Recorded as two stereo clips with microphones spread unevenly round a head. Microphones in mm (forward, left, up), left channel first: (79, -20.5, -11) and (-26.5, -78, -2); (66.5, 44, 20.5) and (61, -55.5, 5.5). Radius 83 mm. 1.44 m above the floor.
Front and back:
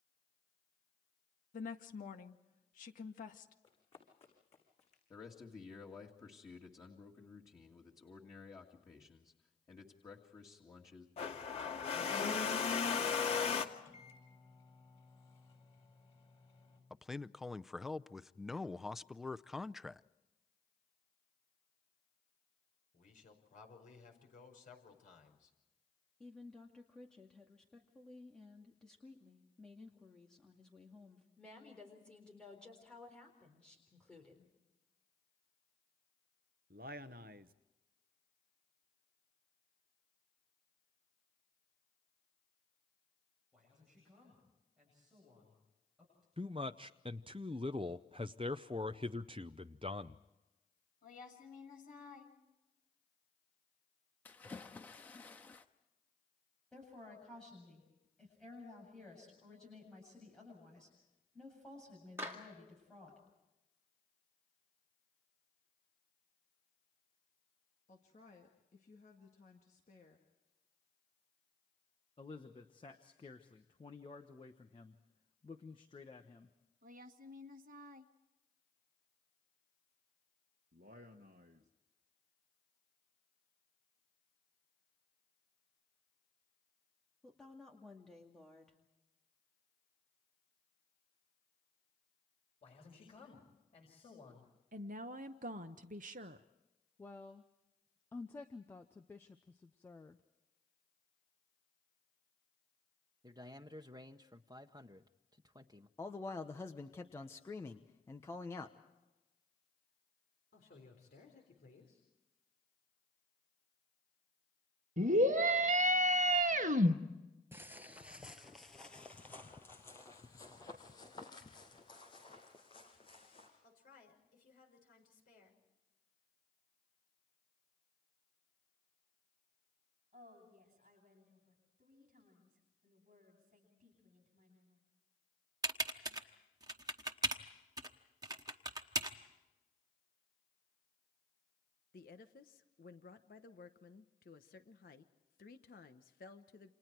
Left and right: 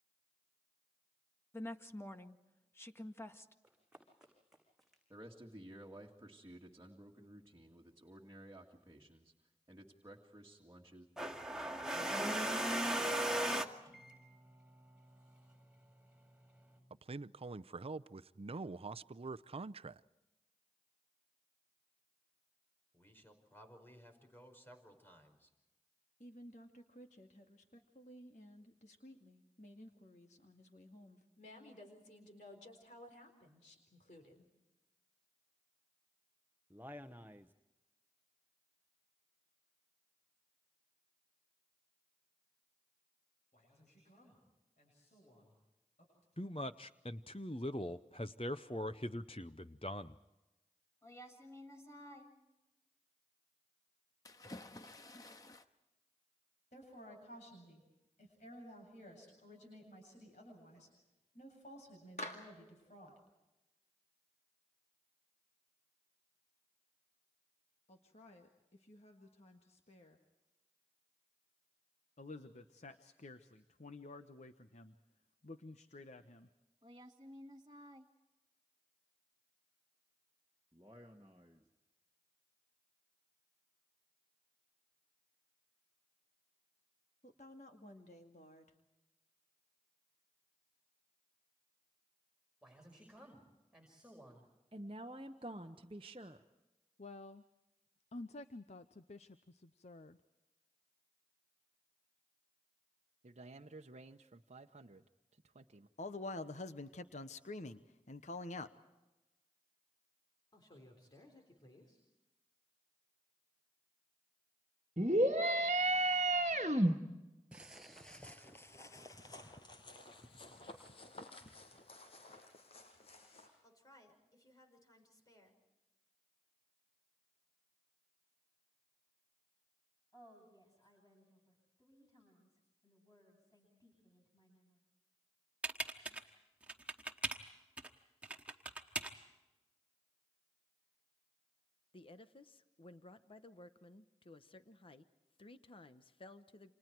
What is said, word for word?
The next morning, she confessed. The rest of the year, life pursued its unbroken routine with its ordinary occupations and its breakfasts, lunches. A planet calling for help with no Hospital Earth contract. We shall probably have to go several times. Even Doctor Critchett had respectfully and discreetly made inquiries on his way home. Mammy doesn't seem to know just how it happened, she concluded. Lionized. Why hasn't she come? And so on. Too much and too little has therefore hitherto been done. Oyasumi nasai. Therefore I caution thee, if e'er thou hearest originate my city otherwise, no falsehood may desire to defraud. I'll try it, if you have the time to spare. Elizabeth sat scarcely twenty yards away from him, looking straight at him. Oyasumi nasai. Lionized. Wilt thou not one day, Lord? Why hasn't she come? And so on. And now I am gone, to be sure. Well, on second thoughts, a bishop was absurd. Their diameters ranged from five hundred to twenty. All the while, the husband kept on screaming and calling out. I'll show you upstairs, if you please. I'll try it, if you have the time to spare. Oh, yes, I read it over three times, and the words sank deeply into my memory. The edifice, when brought by the workmen to a certain height, three times fell to the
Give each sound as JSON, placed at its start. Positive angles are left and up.
{"t": 1.5, "sound": "a woman speaking", "azimuth_deg": 20, "distance_m": 1.8}
{"t": 3.6, "sound": "running footsteps", "azimuth_deg": -15, "distance_m": 7.0}
{"t": 5.1, "sound": "a man speaking", "azimuth_deg": -35, "distance_m": 2.0}
{"t": 11.2, "sound": "a blender", "azimuth_deg": -5, "distance_m": 2.0}
{"t": 13.8, "sound": "a microwave", "azimuth_deg": -10, "distance_m": 8.0}
{"t": 16.9, "sound": "a man speaking", "azimuth_deg": -65, "distance_m": 0.6}
{"t": 22.9, "sound": "a man speaking", "azimuth_deg": 20, "distance_m": 5.5}
{"t": 26.2, "sound": "a woman speaking", "azimuth_deg": 115, "distance_m": 2.0}
{"t": 31.4, "sound": "a woman speaking", "azimuth_deg": 115, "distance_m": 4.0}
{"t": 36.7, "sound": "a man speaking", "azimuth_deg": -170, "distance_m": 0.9}
{"t": 43.5, "sound": "a man speaking", "azimuth_deg": 120, "distance_m": 9.5}
{"t": 46.4, "sound": "a man speaking", "azimuth_deg": 145, "distance_m": 0.6}
{"t": 51.0, "sound": "a woman speaking", "azimuth_deg": 25, "distance_m": 7.0}
{"t": 54.2, "sound": "a splash", "azimuth_deg": 105, "distance_m": 0.9}
{"t": 56.7, "sound": "a woman speaking", "azimuth_deg": 115, "distance_m": 8.0}
{"t": 62.2, "sound": "a clap", "azimuth_deg": 135, "distance_m": 2.0}
{"t": 67.9, "sound": "a woman speaking", "azimuth_deg": 80, "distance_m": 1.8}
{"t": 72.2, "sound": "a man speaking", "azimuth_deg": 95, "distance_m": 0.9}
{"t": 76.8, "sound": "a woman speaking", "azimuth_deg": -160, "distance_m": 1.3}
{"t": 80.7, "sound": "a man speaking", "azimuth_deg": -160, "distance_m": 1.3}
{"t": 87.2, "sound": "a woman speaking", "azimuth_deg": 115, "distance_m": 2.0}
{"t": 92.6, "sound": "a man speaking", "azimuth_deg": -10, "distance_m": 5.5}
{"t": 94.7, "sound": "a woman speaking", "azimuth_deg": -140, "distance_m": 0.7}
{"t": 97.0, "sound": "a woman speaking", "azimuth_deg": 105, "distance_m": 0.7}
{"t": 103.2, "sound": "a man speaking", "azimuth_deg": -90, "distance_m": 0.8}
{"t": 106.0, "sound": "a man speaking", "azimuth_deg": 105, "distance_m": 1.0}
{"t": 110.5, "sound": "a man speaking", "azimuth_deg": 45, "distance_m": 4.0}
{"t": 115.0, "sound": "a scream", "azimuth_deg": -145, "distance_m": 1.5}
{"t": 117.5, "sound": "footsteps", "azimuth_deg": 180, "distance_m": 1.5}
{"t": 123.6, "sound": "a woman speaking", "azimuth_deg": 35, "distance_m": 6.5}
{"t": 130.1, "sound": "a woman speaking", "azimuth_deg": 155, "distance_m": 9.5}
{"t": 135.6, "sound": "typing on a keyboard", "azimuth_deg": 180, "distance_m": 1.0}
{"t": 141.9, "sound": "a woman speaking", "azimuth_deg": 55, "distance_m": 1.0}